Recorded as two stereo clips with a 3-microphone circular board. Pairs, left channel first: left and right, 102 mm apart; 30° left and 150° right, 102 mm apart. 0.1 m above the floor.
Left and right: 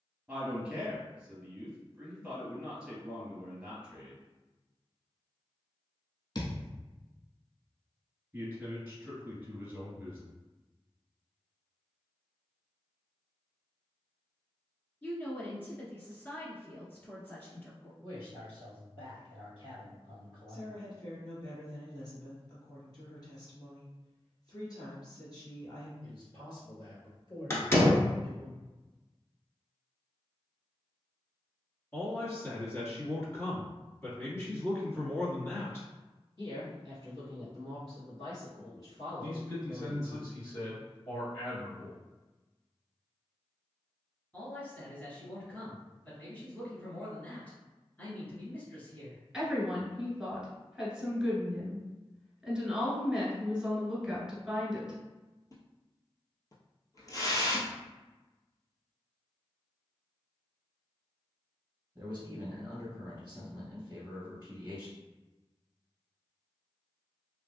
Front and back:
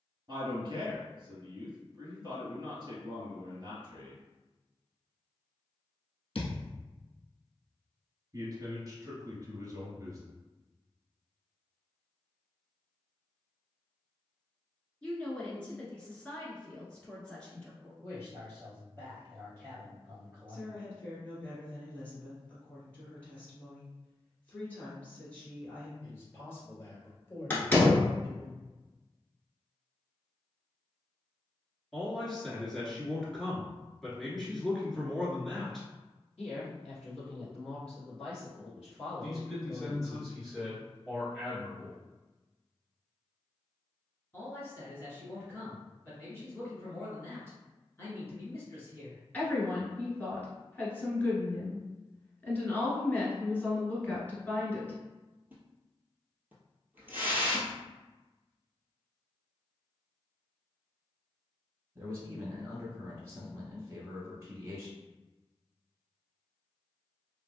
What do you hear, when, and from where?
0.3 s a man speaking: 165° right, 1.5 m
6.3 s a thud: 50° left, 1.3 m
8.3 s a man speaking: 150° right, 1.4 m
15.0 s a woman speaking: 80° left, 1.1 m
18.0 s a man speaking: 95° left, 2.0 m
20.5 s a woman speaking: 100° left, 1.8 m
26.0 s a man speaking: 85° left, 1.9 m
27.5 s a door slam: 70° left, 0.9 m
31.9 s a man speaking: 115° left, 1.1 m
36.4 s a woman speaking: 135° left, 1.9 m
39.2 s a man speaking: 110° left, 1.7 m
44.3 s a man speaking: 45° left, 1.8 m
49.3 s a woman speaking: 15° right, 1.2 m
55.5 s a splash: 140° left, 0.9 m
62.0 s a man speaking: 120° right, 1.2 m